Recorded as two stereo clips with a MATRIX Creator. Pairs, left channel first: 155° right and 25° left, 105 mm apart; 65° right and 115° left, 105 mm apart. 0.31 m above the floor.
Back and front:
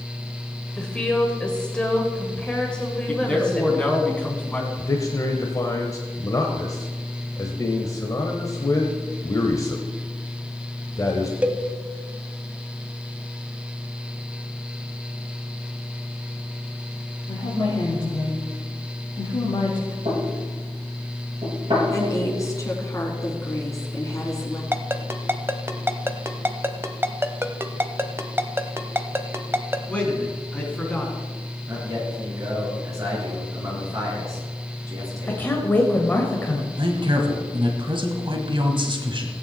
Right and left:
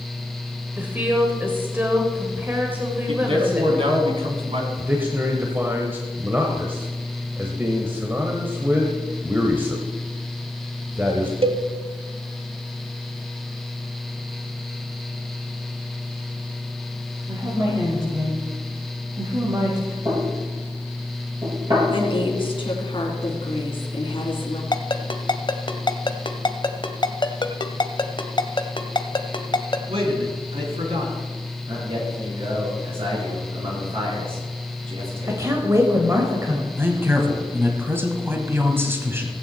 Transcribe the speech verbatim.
The field is still comparatively limited. Therefore, now becomes my dictionary defines monotonous as being synonymous with wearisome. That is I have my hand again. And who am I to? And Aves took heart with grace and had his left. Wait a minute, I forgot. Not yet can go, as I do, among the fires. She has to I can't wait when Martha comes. I am careful, and at present quite beyond suspicion.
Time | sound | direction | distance
0.8 | a woman speaking | 145° left | 1.5 m
3.1 | a man speaking | 125° left | 2.5 m
4.8 | a man speaking | 170° left | 1.1 m
11.4 | a cowbell | 100° left | 0.7 m
17.3 | a woman speaking | 160° left | 4.5 m
20.1 | knocking | 60° left | 5.5 m
21.9 | a woman speaking | 100° right | 2.5 m
24.7 | a ringtone | 40° right | 0.8 m
29.9 | a man speaking | 125° left | 3 m
31.7 | a man speaking | 80° left | 5 m
35.3 | a woman speaking | 145° left | 1.4 m
36.8 | a woman speaking | 45° left | 1.7 m